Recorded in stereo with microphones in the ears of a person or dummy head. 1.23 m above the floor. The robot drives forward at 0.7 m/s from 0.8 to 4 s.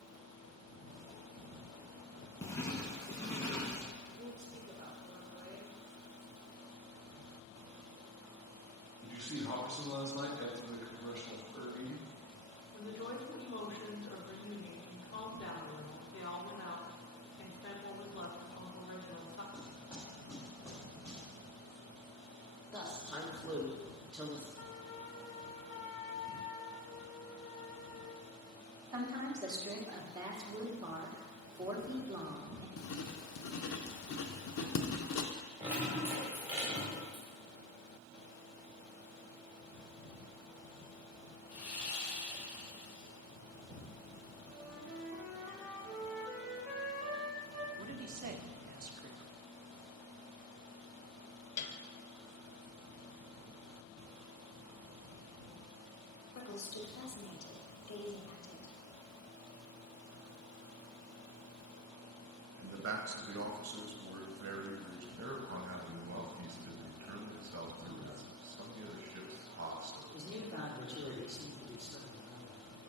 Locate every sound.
2.4 s writing: 10° left (ahead or behind), 0.7 m; by 3.8 s 5° left (ahead or behind), 1.7 m
4.1 s a woman speaking: 35° right (ahead or behind), 1.2 m
9.0 s a man speaking: 10° left (ahead or behind), 1.3 m
12.7 s a woman speaking: 55° left (ahead or behind), 1.5 m
19.5 s knocking: centre (ahead or behind), 3 m
22.7 s a woman speaking: centre (ahead or behind), 1.2 m
24.6 s a flute: 65° left (ahead or behind), 1.0 m
28.9 s a woman speaking: 25° right (ahead or behind), 1.3 m
32.8 s writing: 70° left (ahead or behind), 0.6 m
35.6 s dripping: 15° right (ahead or behind), 2 m
41.5 s sawing: 45° left (ahead or behind), 1.5 m
44.5 s a flute: 10° right (ahead or behind), 2 m
47.8 s a man speaking: 50° right (ahead or behind), 0.6 m
51.6 s a piano: 45° left (ahead or behind), 0.5 m
56.4 s a woman speaking: 85° left, 1.2 m
62.6 s a man speaking: 70° right (ahead or behind), 1.0 m
65.2 s a man speaking: 60° right (ahead or behind), 1.1 m
70.1 s a man speaking: 5° left (ahead or behind), 3 m